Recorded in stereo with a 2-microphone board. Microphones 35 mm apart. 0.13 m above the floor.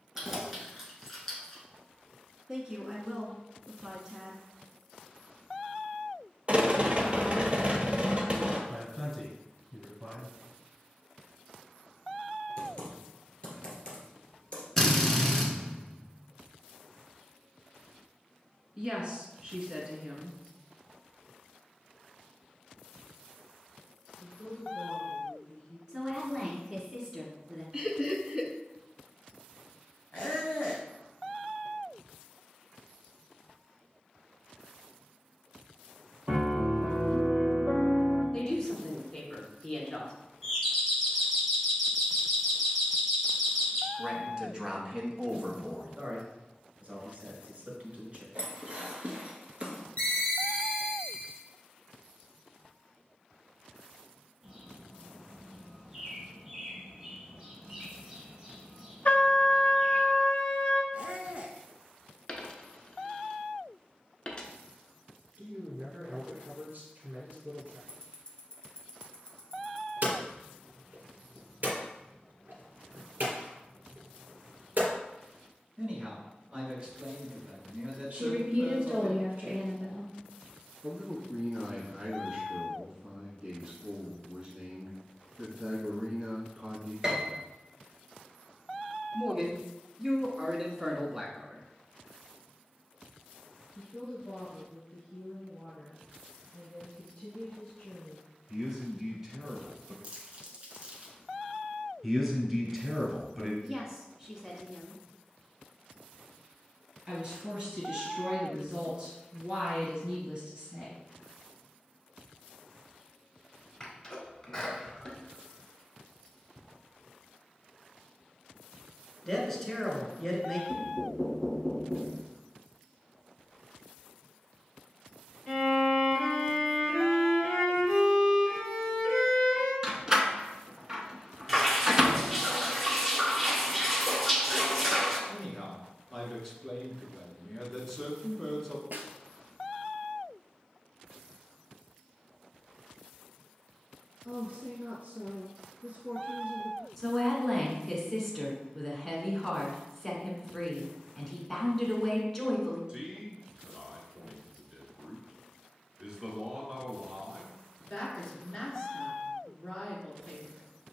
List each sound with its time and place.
0.1 s keys jangling: 10° right (ahead or behind), 1.5 m; by 1.6 s 15° left (ahead or behind), 1.3 m
2.5 s a woman speaking: 20° right (ahead or behind), 1.1 m
6.5 s a rattle: 35° right (ahead or behind), 0.9 m
8.7 s a man speaking: centre (ahead or behind), 1.7 m
12.6 s typing on a keyboard: 30° left (ahead or behind), 1.5 m
14.8 s a drill: 10° left (ahead or behind), 1.3 m
18.8 s a woman speaking: 25° right (ahead or behind), 1.5 m
24.2 s a woman speaking: 25° left (ahead or behind), 1.6 m
25.9 s a woman speaking: 25° right (ahead or behind), 1.9 m
27.7 s laughter: 20° right (ahead or behind), 1.3 m
30.1 s a squeak: 45° left (ahead or behind), 1.9 m
36.3 s a piano: 40° right (ahead or behind), 1.4 m
38.3 s a woman speaking: 20° left (ahead or behind), 1.4 m
40.4 s a doorbell: centre (ahead or behind), 1.8 m
44.0 s a man speaking: 20° right (ahead or behind), 1.3 m
46.0 s a man speaking: 45° right (ahead or behind), 1.6 m
48.4 s dishes clattering: 35° right (ahead or behind), 1.4 m
50.0 s a ringtone: 45° left (ahead or behind), 2.5 m
54.4 s a bird: 10° right (ahead or behind), 1.6 m
59.0 s a trumpet: 45° left (ahead or behind), 0.5 m
60.9 s a squeak: 40° right (ahead or behind), 0.6 m
62.3 s a dropped coin: 25° left (ahead or behind), 0.8 m
65.4 s a man speaking: 55° right (ahead or behind), 2 m
67.9 s ticking: 25° left (ahead or behind), 1.3 m
70.0 s hammering: 55° right (ahead or behind), 2 m
75.8 s a man speaking: 30° right (ahead or behind), 1.8 m
78.1 s a woman speaking: 50° right (ahead or behind), 1.7 m
80.8 s a man speaking: 20° right (ahead or behind), 1.1 m
87.0 s a piano: 20° right (ahead or behind), 1.3 m
89.1 s a man speaking: 20° right (ahead or behind), 1.1 m
93.8 s a woman speaking: 35° left (ahead or behind), 2.5 m
98.5 s a man speaking: 10° right (ahead or behind), 1.6 m
100.0 s crumpling: 35° right (ahead or behind), 1.3 m
102.0 s a man speaking: 10° right (ahead or behind), 1.4 m
103.6 s a woman speaking: 15° right (ahead or behind), 1.0 m
107.1 s a woman speaking: 25° right (ahead or behind), 2.5 m
113.8 s a sneeze: 10° left (ahead or behind), 1.4 m
119.2 s a man speaking: 5° left (ahead or behind), 1.3 m
120.7 s knocking: 10° left (ahead or behind), 0.9 m
125.5 s a violin: 15° left (ahead or behind), 2 m
129.8 s a door slam: 20° right (ahead or behind), 0.8 m
131.5 s dripping: 5° right (ahead or behind), 1.1 m
135.3 s a man speaking: 5° left (ahead or behind), 1.2 m
138.9 s a snare drum: 65° right (ahead or behind), 0.6 m
144.2 s a woman speaking: 40° right (ahead or behind), 2.0 m
147.0 s a woman speaking: 5° left (ahead or behind), 1.2 m
152.9 s a man speaking: 25° right (ahead or behind), 1.3 m
157.8 s a woman speaking: 15° left (ahead or behind), 1.8 m